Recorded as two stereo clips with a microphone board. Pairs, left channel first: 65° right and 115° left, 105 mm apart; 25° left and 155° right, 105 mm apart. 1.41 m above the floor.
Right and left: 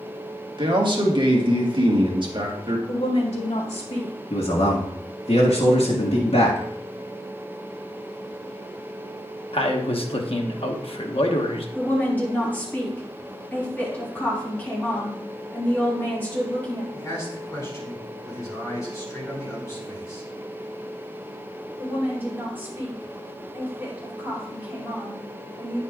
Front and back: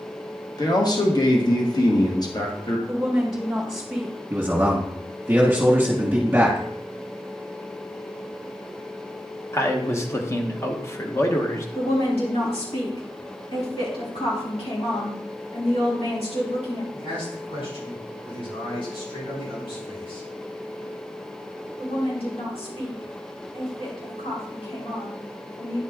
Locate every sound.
0.6 s a man speaking: 70° left, 1.6 m
2.9 s a woman speaking: 75° right, 1.6 m
4.3 s a man speaking: 85° right, 1.6 m
9.5 s a man speaking: 40° right, 1.1 m
11.8 s a woman speaking: 5° left, 3 m
16.9 s a man speaking: 5° right, 4 m
21.8 s a woman speaking: 40° left, 4 m